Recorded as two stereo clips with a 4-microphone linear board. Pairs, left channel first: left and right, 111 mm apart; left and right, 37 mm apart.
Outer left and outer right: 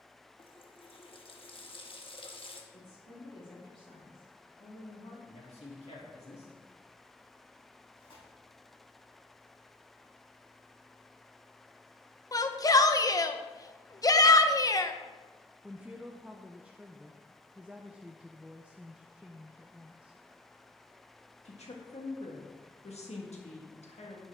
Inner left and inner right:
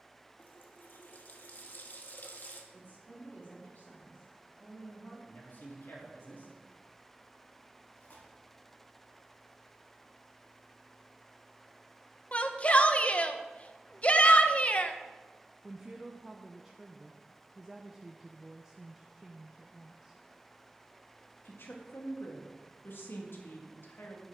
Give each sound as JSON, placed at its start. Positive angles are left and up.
{"t": 0.4, "sound": "a running tap", "side_deg": 55, "distance_m": 1.1}
{"t": 2.7, "sound": "a woman speaking", "side_deg": 70, "distance_m": 4.5}
{"t": 5.2, "sound": "a man speaking", "side_deg": 65, "distance_m": 3.0}
{"t": 8.0, "sound": "tearing paper", "side_deg": 50, "distance_m": 5.0}
{"t": 12.3, "sound": "a shout", "side_deg": 35, "distance_m": 0.8}
{"t": 15.6, "sound": "a woman speaking", "side_deg": -10, "distance_m": 0.6}
{"t": 21.4, "sound": "a woman speaking", "side_deg": 75, "distance_m": 1.7}